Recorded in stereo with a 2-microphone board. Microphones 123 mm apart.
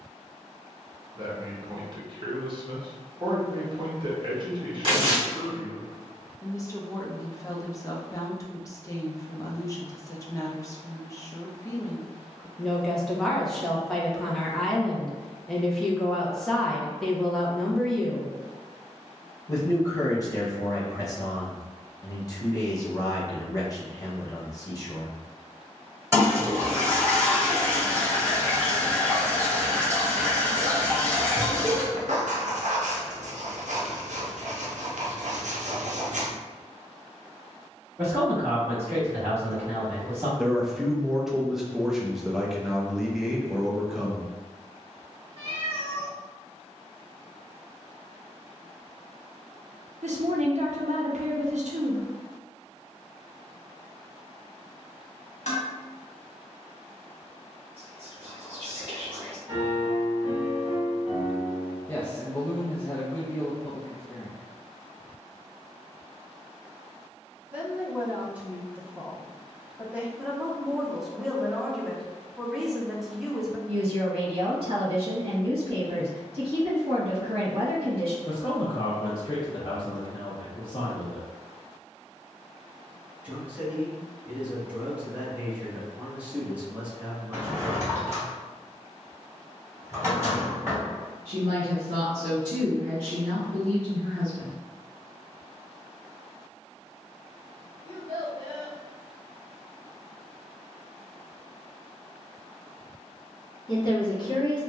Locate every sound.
1.1 s a man speaking: 40° right (ahead or behind), 1.0 m
4.8 s tearing paper: 50° right (ahead or behind), 1.9 m
6.4 s a woman speaking: 25° left (ahead or behind), 0.7 m
12.6 s a woman speaking: 5° left (ahead or behind), 0.7 m
19.5 s a man speaking: 30° left (ahead or behind), 1.2 m
26.1 s a toilet flushing: 25° right (ahead or behind), 1.9 m
31.9 s writing: 80° right, 0.5 m
38.0 s a man speaking: 20° right (ahead or behind), 2.0 m
40.4 s a man speaking: 5° right (ahead or behind), 0.7 m
45.4 s a cat meowing: 55° right (ahead or behind), 1.3 m
50.0 s a woman speaking: 70° right (ahead or behind), 0.5 m
55.5 s dishes clattering: 75° left (ahead or behind), 0.8 m
57.8 s whispering: 15° right (ahead or behind), 1.8 m
59.5 s a piano: 10° right (ahead or behind), 1.3 m
61.9 s a man speaking: 15° left (ahead or behind), 0.6 m
67.5 s a woman speaking: 10° right (ahead or behind), 0.7 m
70.2 s a woman speaking: centre (ahead or behind), 0.6 m
73.7 s a woman speaking: 50° right (ahead or behind), 1.4 m
78.2 s a man speaking: 40° left (ahead or behind), 0.7 m
83.2 s a man speaking: 10° right (ahead or behind), 1.2 m
87.3 s a drawer: 25° right (ahead or behind), 1.9 m
91.2 s a woman speaking: 65° right (ahead or behind), 1.4 m
97.8 s a child speaking: 35° right (ahead or behind), 1.4 m
103.7 s a woman speaking: 35° left (ahead or behind), 1.1 m